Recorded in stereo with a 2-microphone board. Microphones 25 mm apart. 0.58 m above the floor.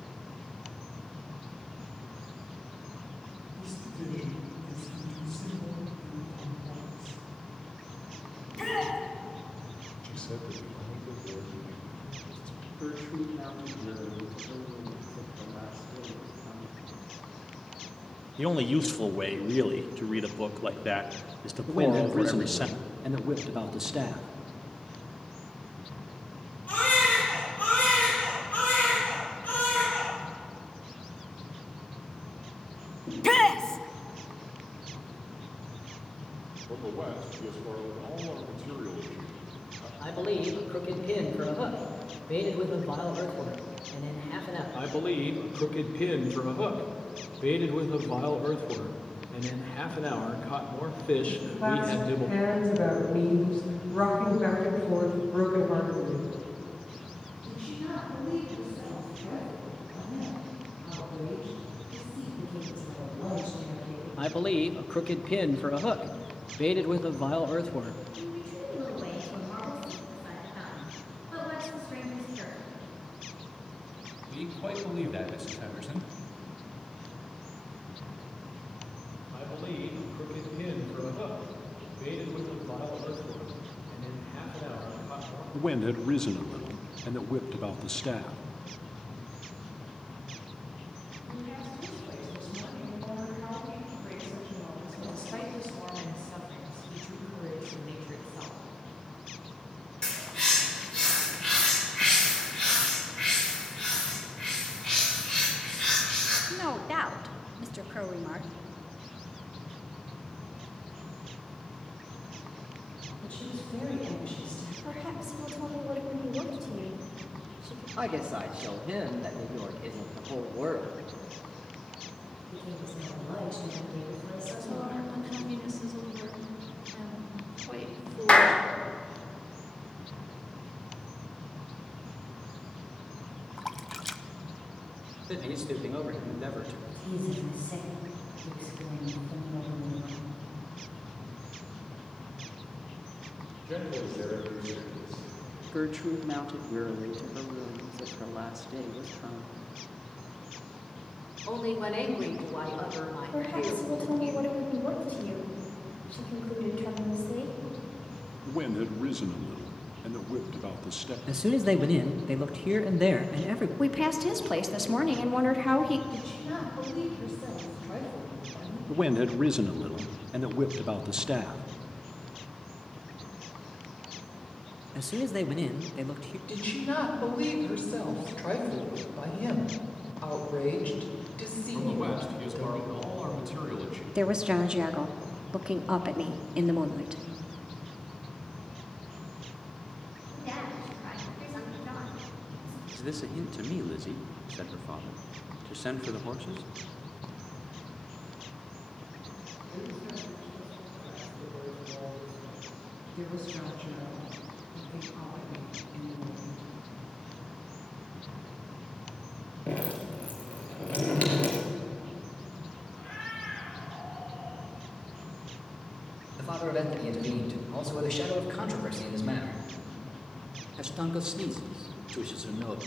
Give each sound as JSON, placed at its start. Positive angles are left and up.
{"t": 3.6, "sound": "a man speaking", "side_deg": 15, "distance_m": 4.5}
{"t": 8.4, "sound": "a shout", "side_deg": 30, "distance_m": 5.0}
{"t": 10.0, "sound": "a man speaking", "side_deg": 40, "distance_m": 1.7}
{"t": 12.8, "sound": "a woman speaking", "side_deg": 15, "distance_m": 1.5}
{"t": 18.4, "sound": "a man speaking", "side_deg": 5, "distance_m": 0.7}
{"t": 21.7, "sound": "a man speaking", "side_deg": -15, "distance_m": 0.8}
{"t": 26.7, "sound": "a baby crying", "side_deg": 80, "distance_m": 5.5}
{"t": 33.1, "sound": "a shout", "side_deg": 20, "distance_m": 0.6}
{"t": 36.7, "sound": "a man speaking", "side_deg": -10, "distance_m": 1.2}
{"t": 40.0, "sound": "a man speaking", "side_deg": 60, "distance_m": 1.9}
{"t": 44.7, "sound": "a man speaking", "side_deg": 55, "distance_m": 1.6}
{"t": 51.3, "sound": "a woman speaking", "side_deg": 50, "distance_m": 4.5}
{"t": 57.4, "sound": "a woman speaking", "side_deg": 45, "distance_m": 6.0}
{"t": 62.4, "sound": "a woman speaking", "side_deg": 80, "distance_m": 7.5}
{"t": 64.2, "sound": "a man speaking", "side_deg": 30, "distance_m": 0.6}
{"t": 68.2, "sound": "a woman speaking", "side_deg": 45, "distance_m": 6.0}
{"t": 74.3, "sound": "a man speaking", "side_deg": 0, "distance_m": 2.5}
{"t": 79.3, "sound": "a man speaking", "side_deg": 65, "distance_m": 2.5}
{"t": 85.5, "sound": "a man speaking", "side_deg": 20, "distance_m": 0.6}
{"t": 91.2, "sound": "a woman speaking", "side_deg": 65, "distance_m": 4.0}
{"t": 95.0, "sound": "a woman speaking", "side_deg": 40, "distance_m": 4.0}
{"t": 100.0, "sound": "a bird", "side_deg": 25, "distance_m": 3.0}
{"t": 106.5, "sound": "a woman speaking", "side_deg": -5, "distance_m": 0.8}
{"t": 113.2, "sound": "a woman speaking", "side_deg": 50, "distance_m": 3.0}
{"t": 114.8, "sound": "a woman speaking", "side_deg": -10, "distance_m": 2.0}
{"t": 118.0, "sound": "a woman speaking", "side_deg": -25, "distance_m": 1.0}
{"t": 122.5, "sound": "a woman speaking", "side_deg": 35, "distance_m": 6.0}
{"t": 124.6, "sound": "a woman speaking", "side_deg": 0, "distance_m": 1.9}
{"t": 128.3, "sound": "a clap", "side_deg": 50, "distance_m": 1.5}
{"t": 133.6, "sound": "a splash", "side_deg": 5, "distance_m": 0.6}
{"t": 135.3, "sound": "a man speaking", "side_deg": -25, "distance_m": 1.4}
{"t": 136.9, "sound": "a woman speaking", "side_deg": 75, "distance_m": 4.0}
{"t": 143.7, "sound": "a man speaking", "side_deg": 25, "distance_m": 3.0}
{"t": 145.7, "sound": "a woman speaking", "side_deg": -10, "distance_m": 0.9}
{"t": 151.5, "sound": "a woman speaking", "side_deg": 55, "distance_m": 2.5}
{"t": 153.3, "sound": "a woman speaking", "side_deg": 65, "distance_m": 3.0}
{"t": 158.4, "sound": "a man speaking", "side_deg": -15, "distance_m": 0.9}
{"t": 161.3, "sound": "a man speaking", "side_deg": -20, "distance_m": 0.6}
{"t": 163.8, "sound": "a woman speaking", "side_deg": -5, "distance_m": 1.1}
{"t": 166.1, "sound": "a woman speaking", "side_deg": 35, "distance_m": 2.5}
{"t": 168.9, "sound": "a man speaking", "side_deg": -30, "distance_m": 0.7}
{"t": 174.9, "sound": "a man speaking", "side_deg": 0, "distance_m": 0.6}
{"t": 176.5, "sound": "a woman speaking", "side_deg": 60, "distance_m": 2.5}
{"t": 181.7, "sound": "a man speaking", "side_deg": 0, "distance_m": 2.5}
{"t": 184.2, "sound": "a woman speaking", "side_deg": -35, "distance_m": 1.0}
{"t": 190.3, "sound": "a woman speaking", "side_deg": 60, "distance_m": 5.0}
{"t": 192.9, "sound": "a man speaking", "side_deg": 0, "distance_m": 0.8}
{"t": 199.7, "sound": "a man speaking", "side_deg": 65, "distance_m": 7.5}
{"t": 203.2, "sound": "a woman speaking", "side_deg": 65, "distance_m": 5.0}
{"t": 209.7, "sound": "dripping", "side_deg": 85, "distance_m": 3.0}
{"t": 212.9, "sound": "a cat meowing", "side_deg": 60, "distance_m": 7.0}
{"t": 216.4, "sound": "a man speaking", "side_deg": 25, "distance_m": 2.5}
{"t": 220.8, "sound": "a man speaking", "side_deg": -30, "distance_m": 1.3}